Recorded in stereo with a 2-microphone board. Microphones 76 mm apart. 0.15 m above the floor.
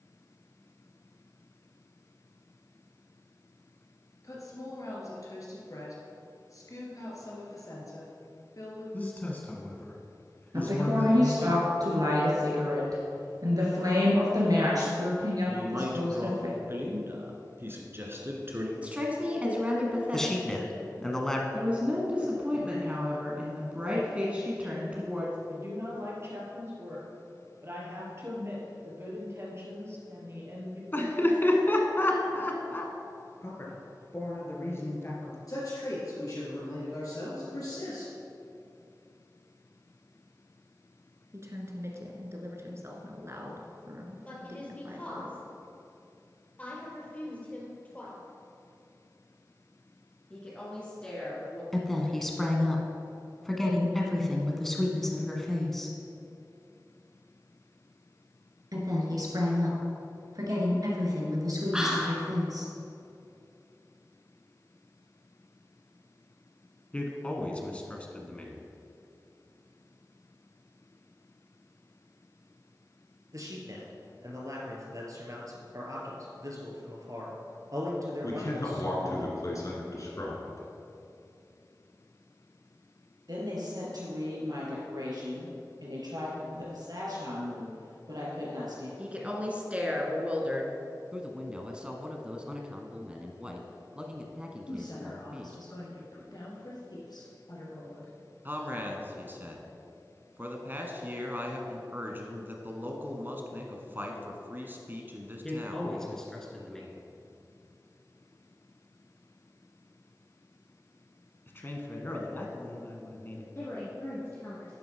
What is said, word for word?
Cut small rounds of toasted bread, scoop out some of the center, fill with This test, however, was Nasegra hardly answered. stopped to light a cigarette, and the flame of the match slurping up You his might toasted drop it, Belinda, he suggested, turning It strikes me as rather The sheep pathetic. net and the ladder. There was no disappointment, however, in the bright face she turned towards I do not like Chapman's work, but I have to admit the good intentions and the envy. Property, born of the reasoning faculty. Such traits, we should have reminded ourselves, persist. He turned to Mitten and delivered to himself in a loud, firm, But it is dignified because voice. I have refused him twice. He could only stare with what At that he sprang up, forgetting everything but the sweetness of her face. At that he sprang up, forgetting everything but the sweetness of her face. He had always mistrusted the maid. The sheep net and the labyrinth that it surmounts are objects visible from afar, owing to their We cannot walk to the place I have described. Then they sent to read my declaration, and they tried to put a sash on me, but I could not stand. He could only stare, bewildered. Through the window, I saw one of those unaccountable men in white, lugging a packing Who case said our about office feet. was going to be put down for thieves? Uttered Olwood. Comrades, he said, for the past year I have been urging that the local must make a fight for free speech in this He town. He always mistrusted the maid. If trained for it early, I believe I would have made it. They were in earnest conversation.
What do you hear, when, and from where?
4.2 s a woman speaking: 50° left (ahead or behind), 2.5 m
8.9 s a man speaking: 25° left (ahead or behind), 1.1 m
10.5 s a woman speaking: 60° right (ahead or behind), 2 m
15.5 s a man speaking: 35° right (ahead or behind), 1.7 m
18.8 s a woman speaking: 20° right (ahead or behind), 1.6 m
20.1 s a man speaking: 5° left (ahead or behind), 1.1 m
21.5 s a woman speaking: 20° right (ahead or behind), 1.3 m
25.5 s a woman speaking: 35° right (ahead or behind), 2.5 m
30.9 s laughter: 30° left (ahead or behind), 1.2 m
33.4 s a man speaking: 35° left (ahead or behind), 2.5 m
35.5 s a man speaking: 55° left (ahead or behind), 3 m
41.3 s a woman speaking: 40° right (ahead or behind), 1.7 m
44.2 s a woman speaking: 20° left (ahead or behind), 3 m
50.3 s a woman speaking: 15° left (ahead or behind), 1.8 m
51.7 s a woman speaking: 5° left (ahead or behind), 1.3 m
58.7 s a woman speaking: 55° right (ahead or behind), 2.5 m
61.7 s whispering: 10° right (ahead or behind), 2 m
66.9 s a man speaking: 15° left (ahead or behind), 1.2 m
73.3 s a man speaking: 50° right (ahead or behind), 2.5 m
78.2 s a man speaking: 50° left (ahead or behind), 1.9 m
83.3 s a woman speaking: 65° right (ahead or behind), 3.5 m
89.0 s a woman speaking: 20° right (ahead or behind), 1.6 m
91.1 s a man speaking: 15° right (ahead or behind), 1.1 m
94.7 s a woman speaking: 70° left (ahead or behind), 2.5 m
98.5 s a man speaking: 30° right (ahead or behind), 1.2 m
105.4 s a man speaking: 5° left (ahead or behind), 1.9 m
111.5 s a man speaking: 30° left (ahead or behind), 1.3 m
113.5 s a woman speaking: 35° left (ahead or behind), 1.8 m